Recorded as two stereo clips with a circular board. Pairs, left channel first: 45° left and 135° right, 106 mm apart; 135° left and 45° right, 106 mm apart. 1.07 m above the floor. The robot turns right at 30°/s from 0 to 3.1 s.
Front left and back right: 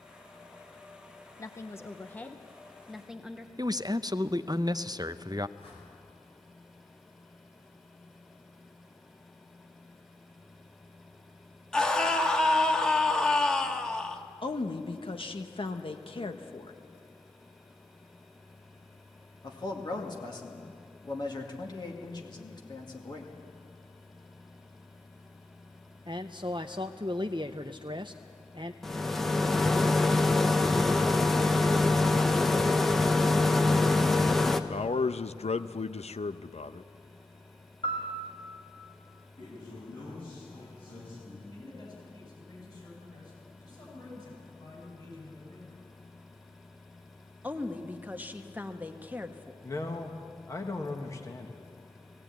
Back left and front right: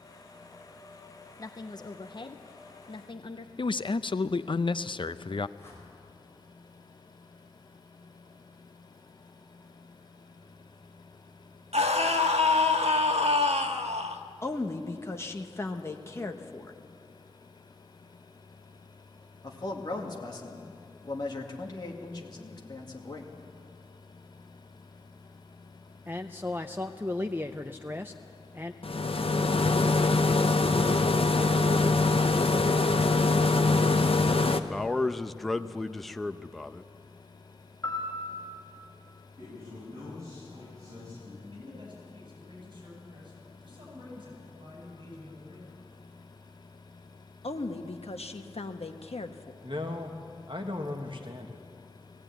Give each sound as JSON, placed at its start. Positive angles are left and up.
{"t": 1.4, "sound": "a woman speaking", "azimuth_deg": 90, "distance_m": 0.7}
{"t": 3.6, "sound": "a man speaking", "azimuth_deg": 175, "distance_m": 0.5}
{"t": 5.6, "sound": "a whoosh", "azimuth_deg": 70, "distance_m": 5.5}
{"t": 11.7, "sound": "a scream", "azimuth_deg": -40, "distance_m": 1.5}
{"t": 14.4, "sound": "a woman speaking", "azimuth_deg": 70, "distance_m": 1.2}
{"t": 19.4, "sound": "a man speaking", "azimuth_deg": 90, "distance_m": 2.0}
{"t": 26.1, "sound": "a man speaking", "azimuth_deg": -110, "distance_m": 0.5}
{"t": 28.8, "sound": "a rattle", "azimuth_deg": 130, "distance_m": 0.8}
{"t": 34.7, "sound": "a man speaking", "azimuth_deg": 45, "distance_m": 0.6}
{"t": 37.8, "sound": "a piano", "azimuth_deg": 75, "distance_m": 3.5}
{"t": 39.4, "sound": "a man speaking", "azimuth_deg": 15, "distance_m": 9.5}
{"t": 41.5, "sound": "a man speaking", "azimuth_deg": 0, "distance_m": 9.0}
{"t": 47.4, "sound": "a woman speaking", "azimuth_deg": 150, "distance_m": 1.1}
{"t": 49.6, "sound": "a man speaking", "azimuth_deg": -10, "distance_m": 1.5}